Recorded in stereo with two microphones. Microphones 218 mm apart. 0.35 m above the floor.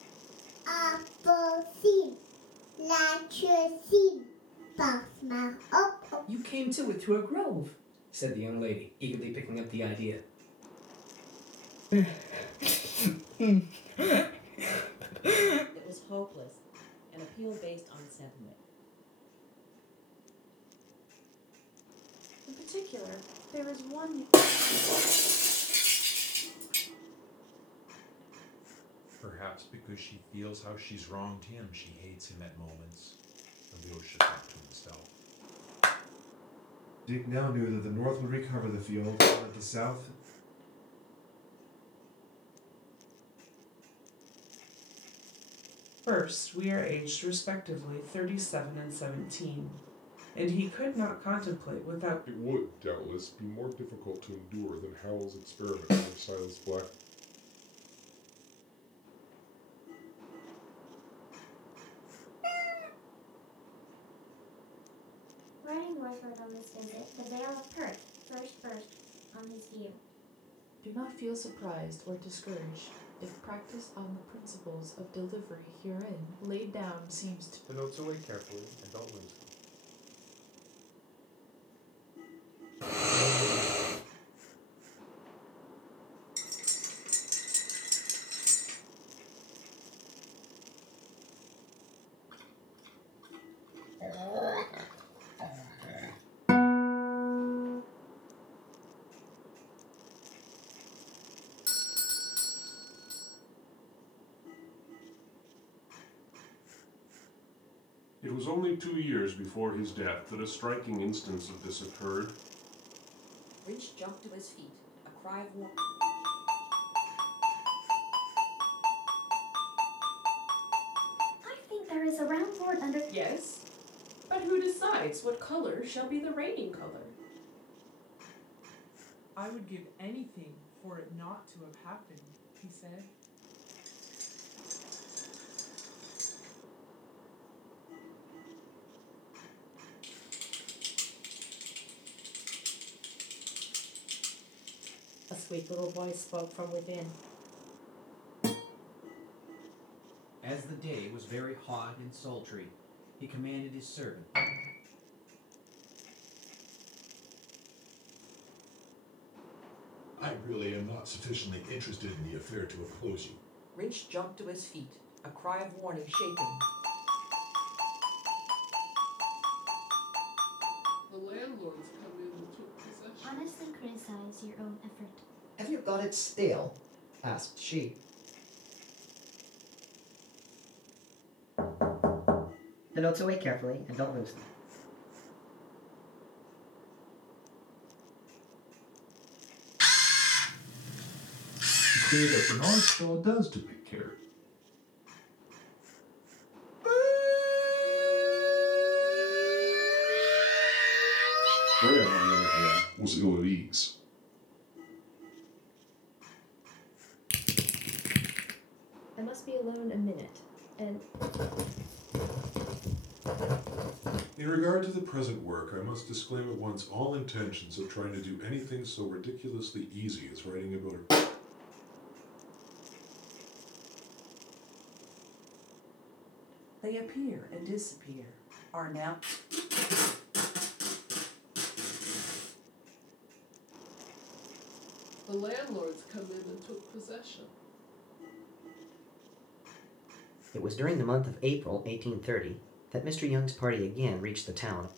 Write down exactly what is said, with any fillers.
Apple seed, seed, You came to it through a grove, said the young lady, eagerly picking up the idea. It was hopeless, an appeal based on sentiment. In particular, there is one... Perhaps because she feels how she's wronged him, she hates him at moments. Alyosha thought to himself. Dick now knew that the North would recover the field, and that the South... First, we are aged respectively thirty-seven and seventeen, and he could not contemplate without... It would, doubtless, be more difficult to endure than Howell's experiment with Silas Black. Riding northward on this visit, the Vale of Perth first burst on his view. Do not feel surprised or discouraged if practice on the principles of delivery herein laid down seems to... The notes away carefully and don't lose them. It was only two years before his death that a striking instance of this occurred. Rich jumped to his feet, a cry of warning. I think there is a round board under... Yes, but who decides what color shall be the reigning color? I would give anything for it not to have happened, he said. A sweet little voice spoke from within. As the day was very hot and sultry, he commanded his servant. I really am not sufficiently interested in the affair to oppose you. Rynch jumped to his feet, a cry of warning shaken. The landlords come in and took possession. Honestly criticize your own effort. Have you got it stale? Asked she. The notes away carefully and don't lose them. It's clear that Bernard Shaw does depict care. Graham, on the other hand, was ill at ease. I must be alone a minute, and... In regard to the present work, I must disclaim at once all intentions of trying to do anything so ridiculously easy as writing about a... They appear and disappear, are now... The landlords come in and took possession. It was during the month of April, eighteen thirty, that Mister Young's party again reached the town.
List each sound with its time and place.
0.7 s singing: 85° left, 1.8 m
6.3 s a man speaking: 30° right (ahead or behind), 1.6 m
11.9 s crying: 30° left (ahead or behind), 0.5 m
15.8 s a woman speaking: 35° left (ahead or behind), 1.1 m
22.5 s a woman speaking: 20° left (ahead or behind), 1.3 m
24.3 s breaking glass: 10° right (ahead or behind), 1.6 m
29.2 s a man speaking: 10° left (ahead or behind), 1.1 m
34.2 s a clap: 30° left (ahead or behind), 1.0 m
37.1 s a man speaking: 50° right (ahead or behind), 2 m
39.2 s a pop: 50° left (ahead or behind), 0.5 m
46.1 s a woman speaking: 30° left (ahead or behind), 1.6 m
52.3 s a man speaking: 40° left (ahead or behind), 1.1 m
55.9 s a snare drum: 50° left (ahead or behind), 1.7 m
62.4 s a cat meowing: 40° right (ahead or behind), 0.8 m
65.6 s a woman speaking: 55° right (ahead or behind), 1.9 m
70.8 s a woman speaking: 15° right (ahead or behind), 0.9 m
77.7 s a man speaking: 20° right (ahead or behind), 1.1 m
82.8 s snoring: 15° right (ahead or behind), 1.0 m
86.4 s cutlery clinking: 35° right (ahead or behind), 0.9 m
92.3 s chewing: 15° right (ahead or behind), 0.7 m
96.5 s a guitar: 15° right (ahead or behind), 1.0 m
101.7 s a doorbell: 20° left (ahead or behind), 1.3 m
108.2 s a man speaking: 20° left (ahead or behind), 2.5 m
113.6 s a woman speaking: 25° left (ahead or behind), 1.9 m
115.8 s a ringtone: 15° left (ahead or behind), 1.4 m
121.4 s a woman speaking: 5° right (ahead or behind), 2 m
123.1 s a woman speaking: 55° right (ahead or behind), 2.5 m
129.4 s a woman speaking: 10° left (ahead or behind), 1.9 m
133.8 s cutlery clinking: 55° right (ahead or behind), 1.0 m
140.0 s typing on a keyboard: 60° left (ahead or behind), 1.3 m
145.3 s a woman speaking: 20° left (ahead or behind), 1.6 m
148.4 s a guitar: 10° right (ahead or behind), 1.3 m
150.4 s a man speaking: 30° right (ahead or behind), 2 m
154.3 s a piano: centre (ahead or behind), 2.5 m
160.2 s a man speaking: 60° left (ahead or behind), 3 m
163.8 s a woman speaking: 5° right (ahead or behind), 1.2 m
166.1 s a ringtone: 65° left (ahead or behind), 2 m
171.1 s a woman speaking: 55° left (ahead or behind), 2.5 m
173.2 s a woman speaking: 5° left (ahead or behind), 3 m
175.6 s a man speaking: 35° right (ahead or behind), 1.7 m
181.6 s knocking: 45° left (ahead or behind), 1.3 m
182.9 s a man speaking: 65° left (ahead or behind), 2.5 m
189.8 s a camera shutter: 80° left, 0.8 m
191.9 s a man speaking: 15° left (ahead or behind), 2.5 m
196.8 s a scream: 60° left (ahead or behind), 3 m
201.8 s a man speaking: 55° right (ahead or behind), 1.6 m
207.3 s crushing: 55° left (ahead or behind), 0.6 m
209.2 s a woman speaking: 30° left (ahead or behind), 0.9 m
211.1 s writing: 15° left (ahead or behind), 0.8 m
214.4 s a man speaking: 50° right (ahead or behind), 1.6 m
221.1 s a pop: 20° left (ahead or behind), 1.1 m
226.8 s a woman speaking: 15° right (ahead or behind), 1.5 m
229.2 s tape being pulled: 85° left, 1.5 m
235.3 s a woman speaking: 25° left (ahead or behind), 1.6 m
240.5 s a man speaking: 5° right (ahead or behind), 0.9 m